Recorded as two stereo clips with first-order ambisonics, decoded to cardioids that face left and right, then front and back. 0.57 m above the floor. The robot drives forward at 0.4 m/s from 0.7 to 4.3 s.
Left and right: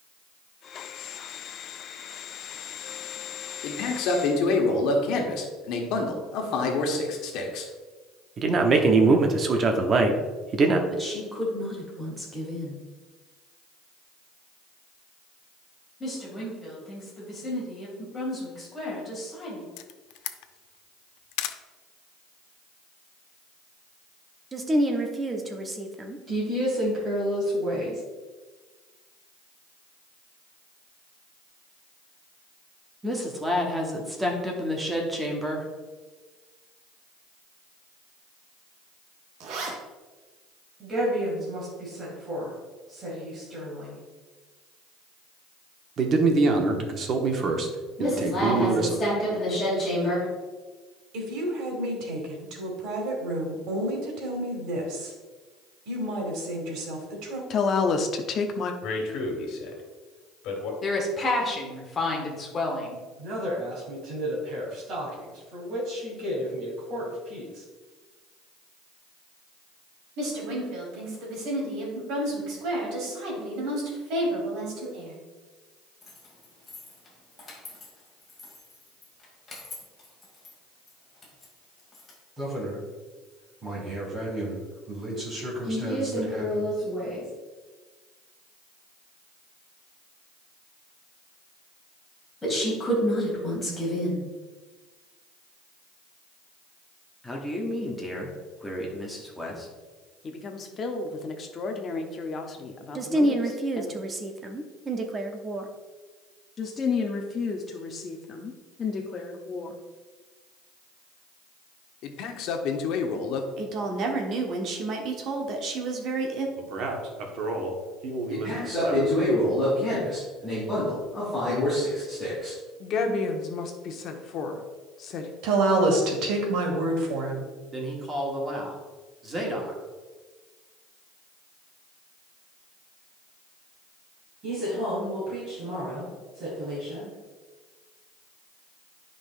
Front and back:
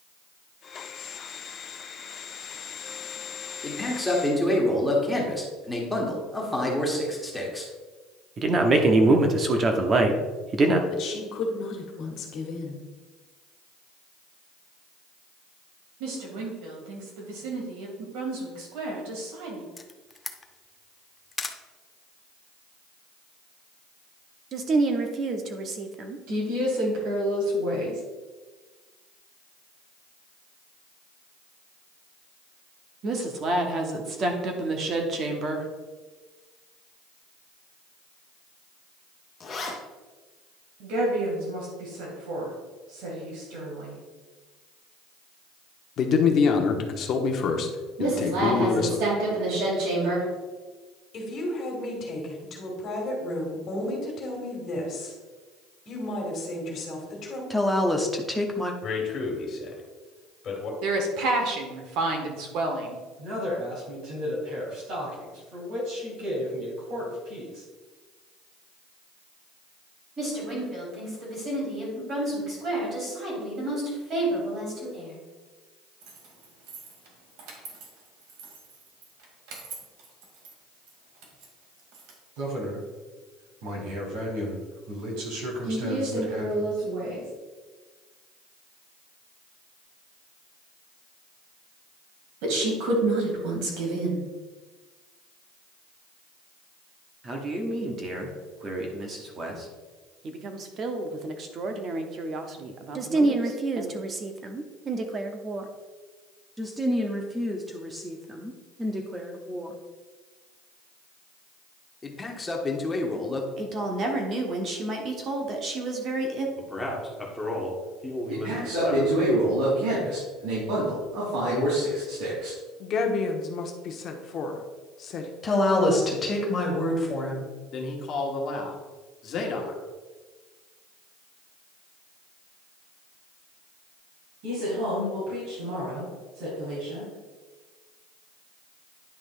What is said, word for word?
It packs up into a roll of canvas and a bundle of five or six sticks. He did not make any movement to switch out the light. He did not... But she could not at once give in. Mister Wingfield thinks the vicinity of Brunswick Square decided. Justinian refused to receive them. Devious and perilous ways. Missus Ladd has it stacked up in the shed chamber. Gabions must be sent for, said he sternly. They did me the honor to consult me first. Missus Ladd has it stacked up in the shed chamber. If you had me taken to a private room only to tell me this, you might have saved yourself the trouble. Tell Alice to take my... Very true, he said. But what... There is passion refined in swelling. Another asked me to knit a pair of stockings, for which she gave me a quart of peas. Mister Wingfield thinks the vicinity of Brunswick Square decidedly the most favorable as to air. Governor, Mynheer Vanion relates a circumstance that happened. Ways. But she could not at once give in. How do you mean, dear? Queried Missus West. He becomes filled with an extraordinary curiosity about... Justinian refused to receive them and declared war. Justinian refused to receive them and declared war. It packs up into a roll of... Adol never knew when she might be told that she was very ill. Well, perhaps, after all, he will be... It packs up into a roll of canvas and a bundle of five or six sticks. Gabions must be sent for, said he. Tell Alice to take my word for him. Then he called aloud, Zadok. He's at home and will preach tomorrow, said Felicia.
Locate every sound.
3.6 s a man speaking: 75° left, 1.5 m; by 7.7 s 85° left, 1.5 m
8.4 s a man speaking: 130° right, 0.7 m
10.9 s a woman speaking: 10° right, 1.8 m
16.0 s a woman speaking: 175° left, 3 m
19.8 s a camera shutter: 80° left, 0.5 m
24.5 s a woman speaking: 155° right, 0.8 m
26.3 s a woman speaking: 165° right, 4 m
33.0 s a woman speaking: 165° right, 1.0 m
39.4 s a zipper: 70° right, 1.8 m
40.8 s a woman speaking: 160° right, 2.5 m
46.0 s a man speaking: 40° right, 1.0 m
48.0 s a woman speaking: 170° left, 4 m
51.1 s a woman speaking: 65° right, 2.5 m
57.5 s a woman speaking: 90° left, 0.6 m
58.8 s a man speaking: 55° left, 2 m
60.8 s a woman speaking: 160° left, 1.6 m
63.2 s a man speaking: 140° right, 3 m
70.2 s a woman speaking: 115° right, 3.5 m
76.0 s keys jangling: 165° left, 2 m
82.4 s a man speaking: 160° right, 3.5 m
85.6 s a woman speaking: straight behind, 3.5 m
92.4 s a woman speaking: 175° left, 3 m
97.2 s a man speaking: 170° left, 1.2 m
100.2 s a woman speaking: 140° left, 0.9 m
103.0 s a woman speaking: 140° right, 0.7 m
106.6 s a woman speaking: 110° left, 0.7 m
112.0 s a man speaking: 75° left, 1.0 m
113.6 s a woman speaking: 130° right, 1.2 m
116.6 s a man speaking: 85° right, 1.3 m
118.3 s a man speaking: 170° left, 3.5 m
122.8 s a woman speaking: 50° left, 1.1 m
125.4 s a woman speaking: 75° right, 2 m
127.7 s a man speaking: 25° right, 1.5 m
134.4 s a woman speaking: 150° right, 4 m